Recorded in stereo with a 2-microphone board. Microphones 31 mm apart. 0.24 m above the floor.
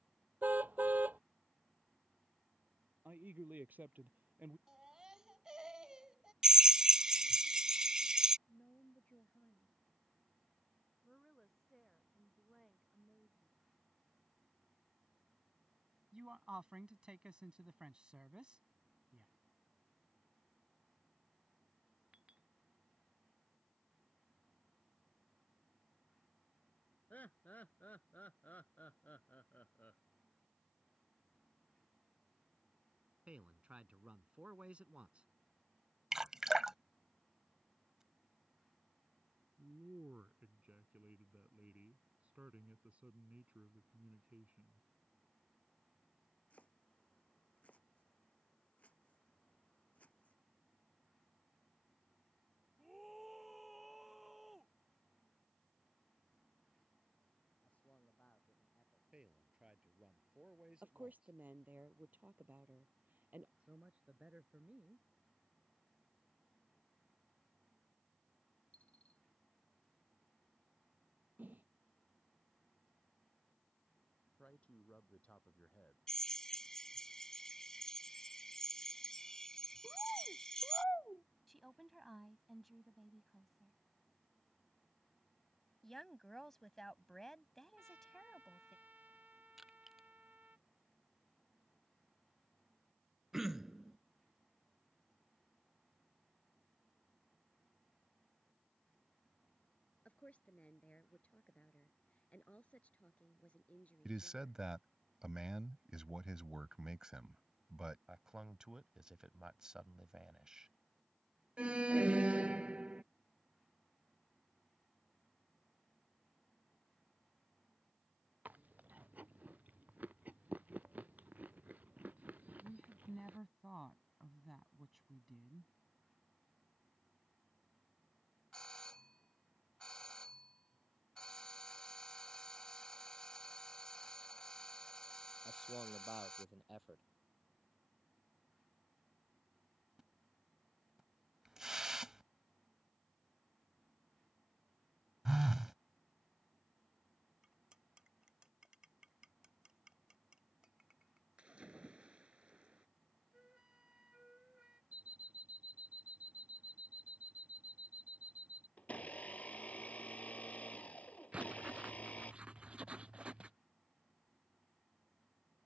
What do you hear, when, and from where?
0.4 s a car horn: 85° right
3.0 s a man speaking: 75° right (ahead or behind)
4.7 s a baby crying: 25° right (ahead or behind)
6.4 s a drill: 30° right (ahead or behind)
8.5 s a woman speaking: 50° left (ahead or behind)
11.0 s a woman speaking: 5° left (ahead or behind)
16.1 s a man speaking: 35° right (ahead or behind)
22.1 s a clink: 50° right (ahead or behind)
27.1 s laughter: 70° left (ahead or behind)
33.3 s a man speaking: 40° right (ahead or behind)
36.1 s dripping: 20° right (ahead or behind)
39.6 s a man speaking: 55° right (ahead or behind)
46.5 s chopping: 55° left (ahead or behind)
52.8 s a scream: centre (ahead or behind)
57.6 s a man speaking: 60° left (ahead or behind)
59.1 s a man speaking: 30° right (ahead or behind)
60.8 s a woman speaking: 80° right
63.6 s a man speaking: 50° right (ahead or behind)
68.7 s a dropped coin: 50° left (ahead or behind)
71.4 s a whoosh: 80° right
74.4 s a man speaking: 50° left (ahead or behind)
76.1 s a drill: 25° left (ahead or behind)
79.8 s a bird: 50° left (ahead or behind)
81.5 s a woman speaking: 5° left (ahead or behind)
85.8 s a woman speaking: 15° left (ahead or behind)
87.8 s a trumpet: 65° right (ahead or behind)
89.6 s crushing: 10° right (ahead or behind)
93.3 s throat clearing: 15° right (ahead or behind)
100.0 s a woman speaking: 50° left (ahead or behind)
104.0 s a man speaking: 25° right (ahead or behind)
108.1 s a man speaking: 25° right (ahead or behind)
111.6 s an alarm: 45° right (ahead or behind)
118.5 s chewing: 65° right (ahead or behind)
122.6 s a woman speaking: centre (ahead or behind)
128.5 s a doorbell: 25° left (ahead or behind)
135.4 s a man speaking: 5° right (ahead or behind)
140.0 s a splash: 20° right (ahead or behind)
145.2 s a phone buzzing: 20° right (ahead or behind)
147.4 s cutlery clinking: 25° right (ahead or behind)
151.4 s a splash: 45° right (ahead or behind)
153.3 s a flute: 25° right (ahead or behind)
154.9 s an alarm clock: 50° right (ahead or behind)
158.8 s a blender: 60° left (ahead or behind)
161.3 s writing: 35° right (ahead or behind)